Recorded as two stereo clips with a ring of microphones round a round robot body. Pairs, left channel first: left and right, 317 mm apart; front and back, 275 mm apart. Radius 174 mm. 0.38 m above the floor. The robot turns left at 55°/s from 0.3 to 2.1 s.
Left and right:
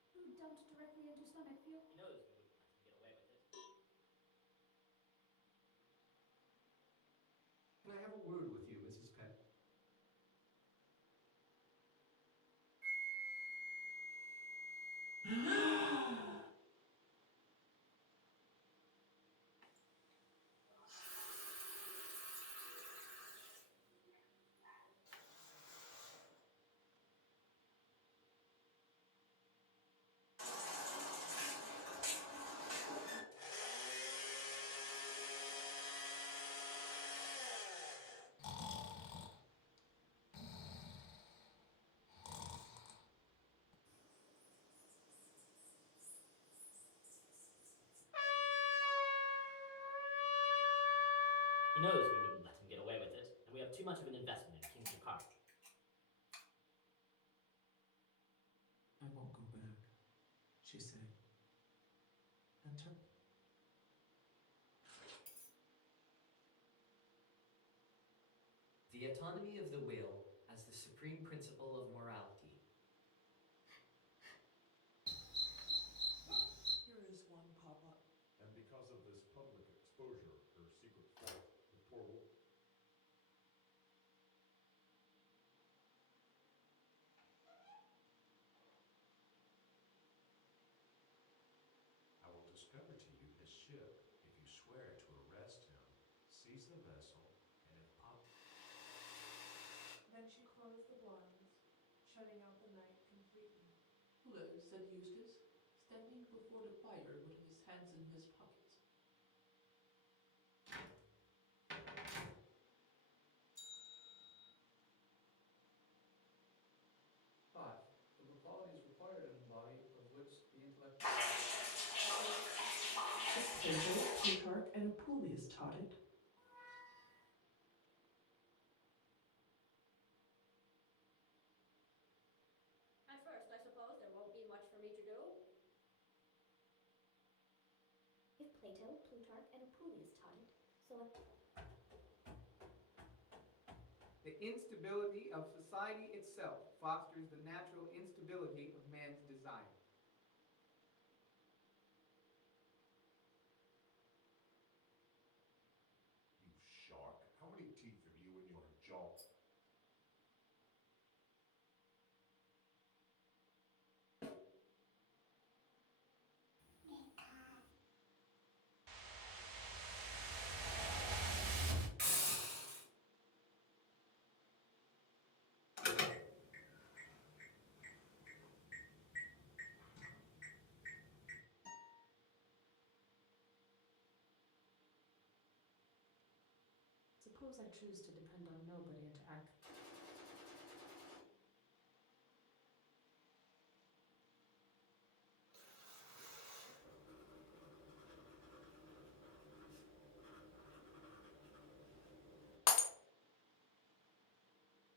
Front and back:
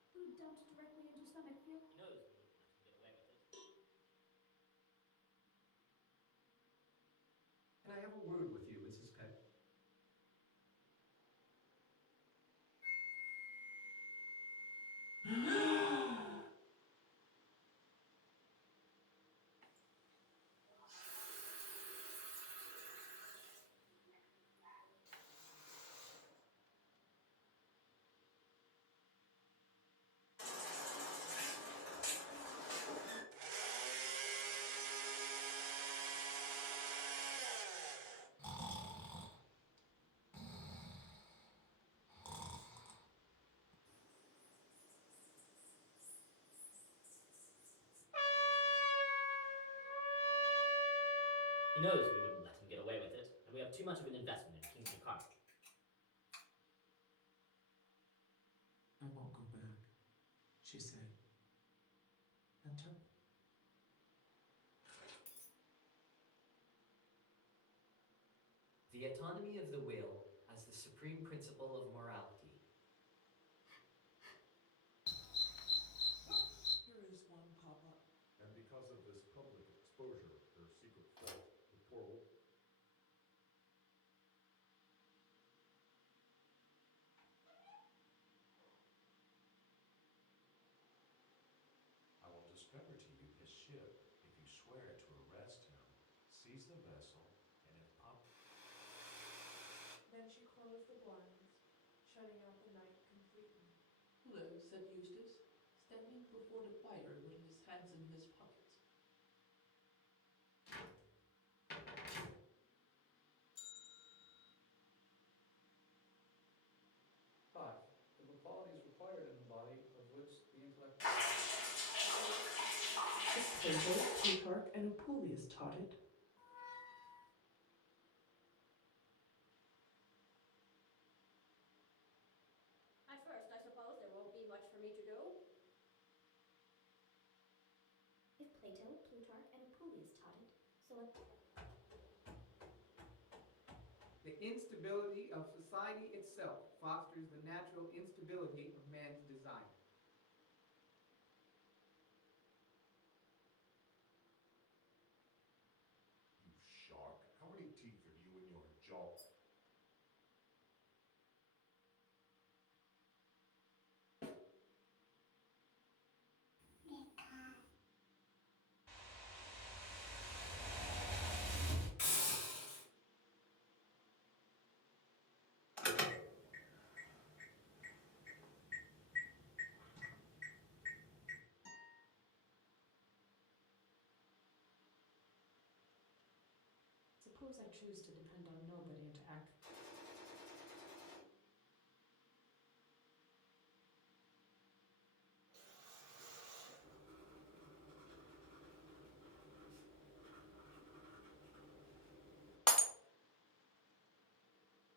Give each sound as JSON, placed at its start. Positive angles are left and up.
{"t": 0.1, "sound": "a woman speaking", "azimuth_deg": -15, "distance_m": 1.5}
{"t": 1.9, "sound": "a man speaking", "azimuth_deg": 20, "distance_m": 1.4}
{"t": 3.5, "sound": "a cowbell", "azimuth_deg": 70, "distance_m": 0.8}
{"t": 7.8, "sound": "a man speaking", "azimuth_deg": -70, "distance_m": 1.8}
{"t": 12.8, "sound": "a flute", "azimuth_deg": -70, "distance_m": 0.6}
{"t": 15.2, "sound": "a gasp", "azimuth_deg": -35, "distance_m": 1.3}
{"t": 19.6, "sound": "a running tap", "azimuth_deg": -125, "distance_m": 0.8}
{"t": 25.1, "sound": "a whoosh", "azimuth_deg": 10, "distance_m": 1.5}
{"t": 30.4, "sound": "a baby crying", "azimuth_deg": -45, "distance_m": 1.5}
{"t": 33.3, "sound": "a blender", "azimuth_deg": 170, "distance_m": 0.6}
{"t": 38.4, "sound": "snoring", "azimuth_deg": 85, "distance_m": 0.5}
{"t": 43.9, "sound": "a bird", "azimuth_deg": -40, "distance_m": 1.8}
{"t": 48.1, "sound": "a trumpet", "azimuth_deg": 55, "distance_m": 1.0}
{"t": 51.8, "sound": "a man speaking", "azimuth_deg": -25, "distance_m": 1.8}
{"t": 54.6, "sound": "a camera shutter", "azimuth_deg": -60, "distance_m": 1.9}
{"t": 59.0, "sound": "a woman speaking", "azimuth_deg": 35, "distance_m": 1.0}
{"t": 63.0, "sound": "crumpling", "azimuth_deg": -15, "distance_m": 1.5}
{"t": 65.3, "sound": "a dropped coin", "azimuth_deg": -25, "distance_m": 1.6}
{"t": 68.9, "sound": "a man speaking", "azimuth_deg": -105, "distance_m": 1.3}
{"t": 73.6, "sound": "breathing", "azimuth_deg": -30, "distance_m": 1.7}
{"t": 75.1, "sound": "a dog barking", "azimuth_deg": -15, "distance_m": 0.8}
{"t": 76.9, "sound": "a woman speaking", "azimuth_deg": -20, "distance_m": 0.8}
{"t": 78.4, "sound": "a man speaking", "azimuth_deg": -35, "distance_m": 1.6}
{"t": 81.2, "sound": "a thud", "azimuth_deg": 75, "distance_m": 0.9}
{"t": 87.2, "sound": "a squeak", "azimuth_deg": -20, "distance_m": 1.8}
{"t": 92.2, "sound": "a man speaking", "azimuth_deg": 55, "distance_m": 1.5}
{"t": 98.2, "sound": "a hair dryer", "azimuth_deg": 95, "distance_m": 0.8}
{"t": 100.1, "sound": "a woman speaking", "azimuth_deg": -60, "distance_m": 1.5}
{"t": 104.2, "sound": "a woman speaking", "azimuth_deg": -65, "distance_m": 1.7}
{"t": 110.7, "sound": "a cupboard door", "azimuth_deg": -45, "distance_m": 0.7}
{"t": 113.5, "sound": "a bell", "azimuth_deg": 20, "distance_m": 1.6}
{"t": 117.5, "sound": "a man speaking", "azimuth_deg": 40, "distance_m": 1.3}
{"t": 121.0, "sound": "dripping", "azimuth_deg": 25, "distance_m": 1.1}
{"t": 123.3, "sound": "a woman speaking", "azimuth_deg": 40, "distance_m": 1.2}
{"t": 126.4, "sound": "a squeak", "azimuth_deg": -10, "distance_m": 0.9}
{"t": 133.1, "sound": "a woman speaking", "azimuth_deg": -40, "distance_m": 1.5}
{"t": 138.4, "sound": "a woman speaking", "azimuth_deg": -140, "distance_m": 1.0}
{"t": 141.1, "sound": "running footsteps", "azimuth_deg": -60, "distance_m": 1.6}
{"t": 144.2, "sound": "a man speaking", "azimuth_deg": 0, "distance_m": 1.2}
{"t": 156.4, "sound": "a man speaking", "azimuth_deg": -25, "distance_m": 1.9}
{"t": 159.2, "sound": "a rattle", "azimuth_deg": -20, "distance_m": 1.6}
{"t": 164.2, "sound": "a snare drum", "azimuth_deg": 15, "distance_m": 1.2}
{"t": 166.6, "sound": "a child speaking", "azimuth_deg": -40, "distance_m": 1.5}
{"t": 168.9, "sound": "a whoosh", "azimuth_deg": -85, "distance_m": 0.6}
{"t": 172.0, "sound": "a hiss", "azimuth_deg": -30, "distance_m": 1.5}
{"t": 175.8, "sound": "an alarm", "azimuth_deg": 80, "distance_m": 1.2}
{"t": 181.7, "sound": "a guitar", "azimuth_deg": -20, "distance_m": 1.9}
{"t": 187.2, "sound": "a woman speaking", "azimuth_deg": -150, "distance_m": 0.9}
{"t": 189.6, "sound": "a gunshot", "azimuth_deg": -25, "distance_m": 2.0}
{"t": 195.5, "sound": "a whoosh", "azimuth_deg": -135, "distance_m": 0.5}
{"t": 196.8, "sound": "writing", "azimuth_deg": -115, "distance_m": 1.2}
{"t": 202.7, "sound": "breaking glass", "azimuth_deg": 85, "distance_m": 0.7}